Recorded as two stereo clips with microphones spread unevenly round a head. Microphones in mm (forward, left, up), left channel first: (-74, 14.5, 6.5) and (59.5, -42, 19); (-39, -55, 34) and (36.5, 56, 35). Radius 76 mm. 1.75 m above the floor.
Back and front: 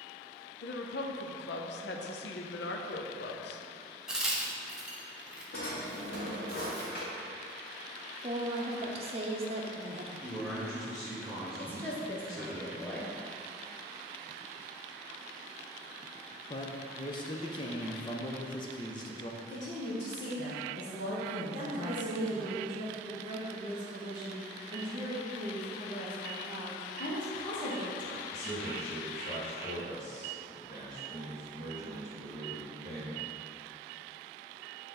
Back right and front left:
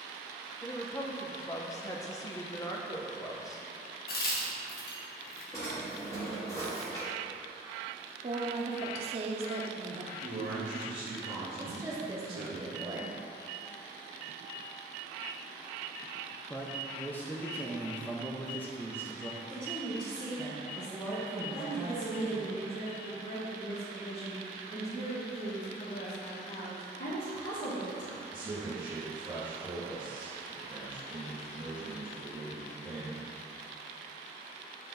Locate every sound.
0.6 s a woman speaking: 170° left, 0.8 m
4.1 s a crack: 105° right, 1.0 m
5.5 s a drawer: 170° left, 1.9 m
8.2 s a woman speaking: 15° left, 0.6 m
10.2 s a man speaking: 60° left, 1.3 m
11.6 s a woman speaking: 90° left, 0.7 m
16.5 s a man speaking: 170° left, 0.6 m
19.4 s a woman speaking: 150° left, 1.3 m
21.5 s a woman speaking: 80° right, 1.8 m
27.0 s a woman speaking: 145° right, 1.3 m
28.3 s a man speaking: 115° left, 2.5 m